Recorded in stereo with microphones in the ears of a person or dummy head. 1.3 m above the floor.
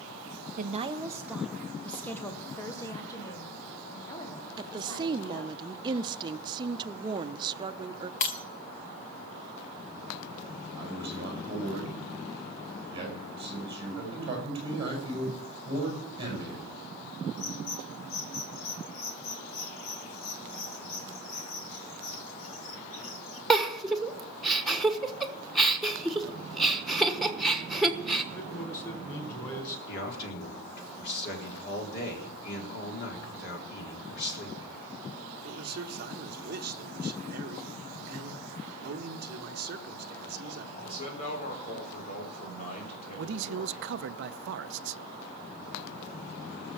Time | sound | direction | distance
0.6 | a woman speaking | 40° right (ahead or behind) | 0.7 m
4.6 | a woman speaking | 25° right (ahead or behind) | 0.7 m
8.2 | breaking glass | 50° left (ahead or behind) | 0.8 m
10.8 | a man speaking | 25° right (ahead or behind) | 6.5 m
17.4 | a bird | 80° left | 2 m
23.5 | a giggle | centre (ahead or behind) | 1.3 m
28.3 | a man speaking | 20° left (ahead or behind) | 4.5 m
29.9 | a man speaking | 60° left (ahead or behind) | 4 m
35.4 | a man speaking | 50° right (ahead or behind) | 1.4 m
40.8 | a man speaking | 45° left (ahead or behind) | 3.5 m
43.2 | a man speaking | 65° right (ahead or behind) | 0.6 m